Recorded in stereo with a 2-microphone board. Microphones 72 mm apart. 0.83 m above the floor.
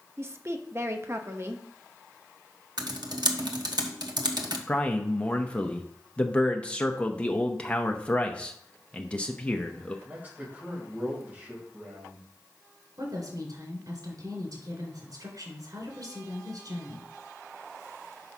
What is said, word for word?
You speak very properly. Crying mournfully, the bird circled the old tower thrice and disappeared. Next, the current whirled the ship round. Porthos, meantime, asked D'Artagnan to give him his instructions how to proceed on his journey.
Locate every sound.
0.2 s a woman speaking: 40° right (ahead or behind), 0.9 m
2.8 s typing on a keyboard: 75° right (ahead or behind), 1.0 m
4.7 s a man speaking: 15° left (ahead or behind), 0.7 m
10.1 s a man speaking: 25° right (ahead or behind), 3.5 m
13.0 s a woman speaking: 60° right (ahead or behind), 3.5 m